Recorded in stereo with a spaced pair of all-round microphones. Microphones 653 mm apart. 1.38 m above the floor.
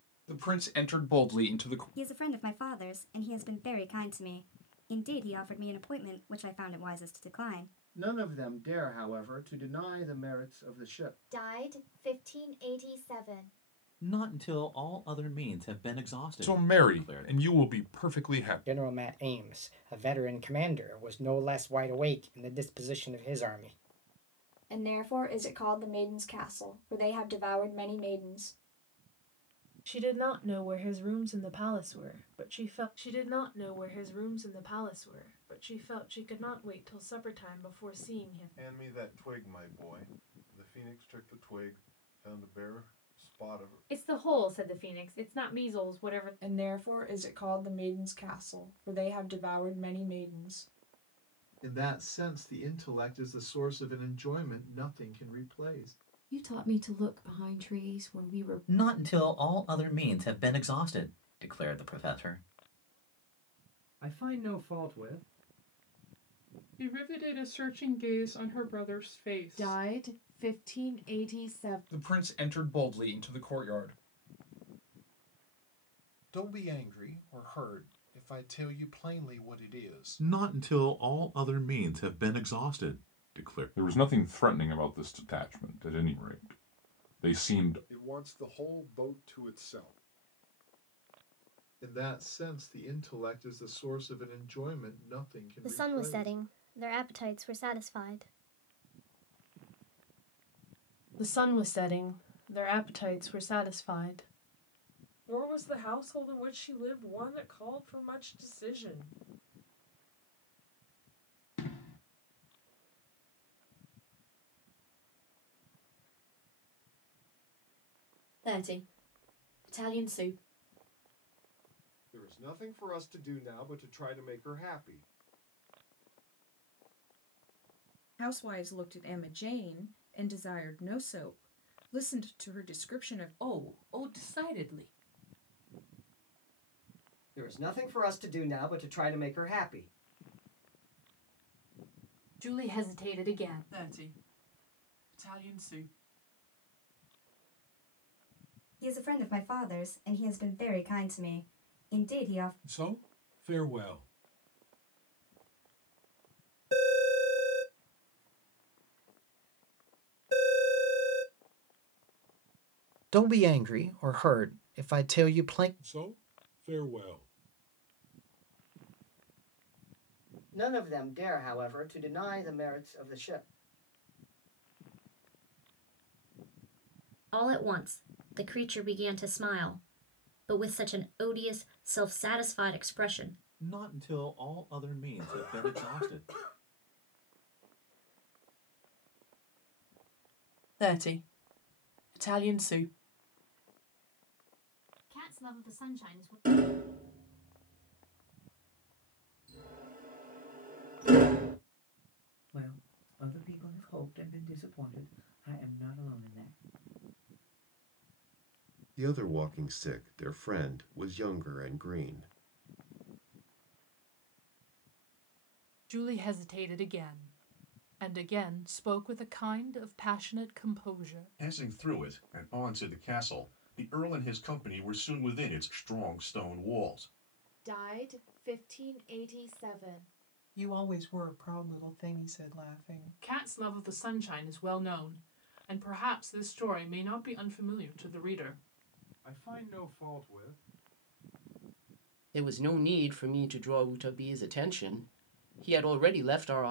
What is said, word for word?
The prince entered boldly into the court. He is a friend of my father's, and he has been very kind to me. Indeed, he offered me an appointment, which I found it wisest to decline. None of them dare, however, to deny the merits of the ship. Died fifteen eighty-seven. Not until all other means have been exhausted. So marry, and you will be perfectly happy. General Matt Ames, a veteran commander, was no less wide awake in the disposition of his army. And therefore is it called the Maiden's Castle, for they have devoured many maidens. She did not know where his rooms in the palace were, but she felt she did not know where his rooms in the palace were, but she felt she could not wait till supper time before seeing him. Hand me that twig, my boy. The phoenix took the twig, found a bare spot of it. It's the hole, said the phoenix. It's not measles, whatever. And therefore is it called the Maiden's Castle, for they have devoured many maidens. In that sense, the intellect is the source of an enjoyment nothing can replace. You taught me to look behind trees when we were... Not until all other means have been exhausted, declared the professor. I find no fault with. He riveted a searching gaze on her brother's face. Died fifteen eighty-seven. The prince entered boldly into the courtyard. Don't be angry or hurt if I tell you plainly what it is. Not until all other means have been exhausted, declared. There was nothing threatening about this detachment, at any rate. They seemed... It wants the whole boat to itself. In that sense, the intellect is the source of an enjoyment nothing can replace. The sun was setting. Their appetites were satisfied. The sun was setting. Their appetites were satisfied. Nor was the household in which she lived one that called for much decision. Thirty. Italian soup. There is nothing for us to do now but to try to make her happy. Housewives looked at Emma Jane and desired no soap, listened to her description of... Oh, oh, decidedly. There is nothing for us to do now but to try to make her happy. Julie hesitated again. Thirty. Italian soup. He is a friend of my father's, and he has been very kind to me. Indeed, he offered... So, farewell. Don't be angry or hurt if I tell you plain... So, farewell. None of them dare, however, to deny the merits of the ship. All at once, the creature began to smile, but with such an odious, self-satisfied expression. Not until all other means have been exhausted. Thirty. Italian soup. Cat's love of the sunshine is what... Well, other people have hoped and been disappointed. I am not alone in that. The other walking stick, their friend, was younger and green. Julie hesitated again, and again spoke with a kind of passionate composure. Passing through it and on to the castle, the Earl and his company were soon within its strong stone walls. Died fifteen eighty-seven. You always were a proud little thing, he said, laughing. Cat's love of the sunshine is well known, and perhaps this story may not be unfamiliar to the reader. I find no fault with. There was no need for me to draw Rouletabille's attention. He had already left our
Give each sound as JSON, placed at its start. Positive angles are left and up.
{"t": 0.3, "sound": "a man speaking", "side_deg": 75, "distance_m": 1.1}
{"t": 2.0, "sound": "a woman speaking", "side_deg": 25, "distance_m": 0.5}
{"t": 8.0, "sound": "a man speaking", "side_deg": -20, "distance_m": 1.3}
{"t": 11.3, "sound": "a woman speaking", "side_deg": 75, "distance_m": 1.2}
{"t": 14.0, "sound": "a man speaking", "side_deg": 10, "distance_m": 0.9}
{"t": 16.4, "sound": "a man speaking", "side_deg": 45, "distance_m": 0.5}
{"t": 18.7, "sound": "a man speaking", "side_deg": -10, "distance_m": 0.7}
{"t": 24.7, "sound": "a woman speaking", "side_deg": 30, "distance_m": 2.5}
{"t": 29.9, "sound": "a woman speaking", "side_deg": -10, "distance_m": 0.7}
{"t": 33.0, "sound": "a woman speaking", "side_deg": 15, "distance_m": 2.5}
{"t": 38.6, "sound": "a man speaking", "side_deg": 70, "distance_m": 2.0}
{"t": 43.9, "sound": "a woman speaking", "side_deg": 40, "distance_m": 2.0}
{"t": 46.4, "sound": "a woman speaking", "side_deg": -20, "distance_m": 1.8}
{"t": 51.6, "sound": "a man speaking", "side_deg": 35, "distance_m": 2.5}
{"t": 56.3, "sound": "a woman speaking", "side_deg": 25, "distance_m": 1.7}
{"t": 58.7, "sound": "a man speaking", "side_deg": 60, "distance_m": 1.0}
{"t": 64.0, "sound": "a man speaking", "side_deg": -25, "distance_m": 0.7}
{"t": 66.8, "sound": "a woman speaking", "side_deg": 15, "distance_m": 1.8}
{"t": 69.6, "sound": "a woman speaking", "side_deg": 15, "distance_m": 0.9}
{"t": 71.9, "sound": "a man speaking", "side_deg": 75, "distance_m": 1.0}
{"t": 76.3, "sound": "a man speaking", "side_deg": 65, "distance_m": 1.0}
{"t": 80.2, "sound": "a man speaking", "side_deg": -30, "distance_m": 0.6}
{"t": 83.8, "sound": "a man speaking", "side_deg": 50, "distance_m": 0.6}
{"t": 87.9, "sound": "a man speaking", "side_deg": 60, "distance_m": 0.9}
{"t": 91.8, "sound": "a man speaking", "side_deg": 25, "distance_m": 2.5}
{"t": 95.6, "sound": "a woman speaking", "side_deg": -55, "distance_m": 0.5}
{"t": 101.2, "sound": "a woman speaking", "side_deg": 55, "distance_m": 0.7}
{"t": 105.3, "sound": "a woman speaking", "side_deg": 60, "distance_m": 1.4}
{"t": 111.6, "sound": "an explosion", "side_deg": 40, "distance_m": 0.7}
{"t": 118.5, "sound": "a woman speaking", "side_deg": 50, "distance_m": 2.5}
{"t": 122.1, "sound": "a man speaking", "side_deg": 35, "distance_m": 2.5}
{"t": 128.2, "sound": "a woman speaking", "side_deg": 20, "distance_m": 0.9}
{"t": 133.4, "sound": "a woman speaking", "side_deg": -15, "distance_m": 1.7}
{"t": 137.4, "sound": "a man speaking", "side_deg": 35, "distance_m": 2.5}
{"t": 142.4, "sound": "a woman speaking", "side_deg": 5, "distance_m": 2.0}
{"t": 143.7, "sound": "a woman speaking", "side_deg": 25, "distance_m": 3.0}
{"t": 148.8, "sound": "a woman speaking", "side_deg": 65, "distance_m": 2.5}
{"t": 152.6, "sound": "a man speaking", "side_deg": -45, "distance_m": 1.2}
{"t": 156.7, "sound": "a phone ringing", "side_deg": -35, "distance_m": 1.5}
{"t": 163.1, "sound": "a man speaking", "side_deg": -75, "distance_m": 0.6}
{"t": 165.8, "sound": "a man speaking", "side_deg": -10, "distance_m": 0.5}
{"t": 170.5, "sound": "a man speaking", "side_deg": 60, "distance_m": 2.0}
{"t": 177.3, "sound": "a woman speaking", "side_deg": -20, "distance_m": 0.8}
{"t": 183.6, "sound": "a man speaking", "side_deg": -10, "distance_m": 1.6}
{"t": 185.2, "sound": "a cough", "side_deg": 75, "distance_m": 0.9}
{"t": 190.8, "sound": "a woman speaking", "side_deg": 60, "distance_m": 0.7}
{"t": 195.1, "sound": "a woman speaking", "side_deg": 25, "distance_m": 3.0}
{"t": 196.4, "sound": "hammering", "side_deg": -15, "distance_m": 0.6}
{"t": 202.5, "sound": "a man speaking", "side_deg": 60, "distance_m": 1.3}
{"t": 209.0, "sound": "a man speaking", "side_deg": -20, "distance_m": 0.6}
{"t": 215.9, "sound": "a woman speaking", "side_deg": -55, "distance_m": 0.6}
{"t": 221.4, "sound": "a man speaking", "side_deg": 10, "distance_m": 2.5}
{"t": 227.7, "sound": "a woman speaking", "side_deg": -10, "distance_m": 1.3}
{"t": 230.6, "sound": "a woman speaking", "side_deg": 60, "distance_m": 1.2}
{"t": 233.2, "sound": "a woman speaking", "side_deg": 65, "distance_m": 1.5}
{"t": 239.2, "sound": "a man speaking", "side_deg": 30, "distance_m": 2.5}
{"t": 242.3, "sound": "a woman speaking", "side_deg": -45, "distance_m": 0.7}